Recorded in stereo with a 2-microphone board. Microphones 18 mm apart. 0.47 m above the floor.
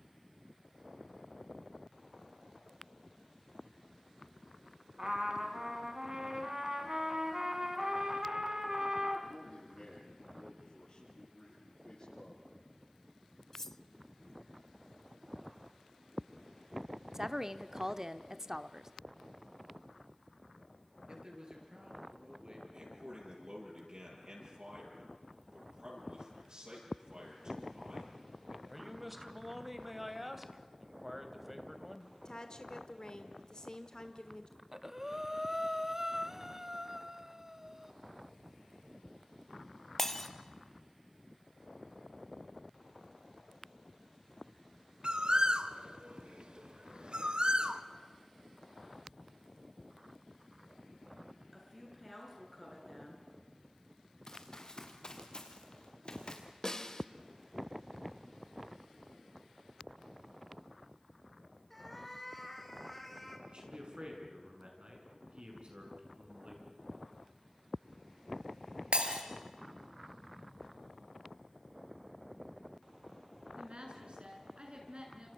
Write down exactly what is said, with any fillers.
Savarine had called in at Stolliver's. If there was a crowd on the roadway, and accordingly loaded again and fired, but probably from excitement fired too high. Are you Mister Maloney, may I ask? Inquired the favored one. Tad shook out the rain, at the same time giving a... Afraid of your room at night, he observed lightly. The master said, I have met no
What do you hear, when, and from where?
5.0 s a trumpet: 35° right (ahead or behind), 2.5 m
9.3 s a man speaking: 50° left (ahead or behind), 8.5 m
13.5 s cutlery clinking: 20° left (ahead or behind), 0.5 m
17.1 s a woman speaking: 25° right (ahead or behind), 0.9 m
21.1 s a man speaking: 40° right (ahead or behind), 7 m
22.7 s a man speaking: 40° right (ahead or behind), 10 m
28.7 s a man speaking: 15° right (ahead or behind), 2.5 m
32.2 s a woman speaking: 40° left (ahead or behind), 1.4 m
34.6 s breathing: 15° right (ahead or behind), 0.6 m
40.0 s breaking glass: 15° left (ahead or behind), 1.6 m
45.0 s a bird: 50° right (ahead or behind), 1.1 m
51.5 s a woman speaking: 10° right (ahead or behind), 8 m
54.3 s running footsteps: 30° left (ahead or behind), 3 m; by 56.4 s 50° left (ahead or behind), 4 m
56.6 s a snare drum: 35° left (ahead or behind), 1.5 m
61.7 s a cat meowing: 10° left (ahead or behind), 2.5 m
63.5 s a man speaking: 60° right (ahead or behind), 6 m
68.9 s breaking glass: 80° right, 3 m
73.6 s a woman speaking: 70° right (ahead or behind), 6.5 m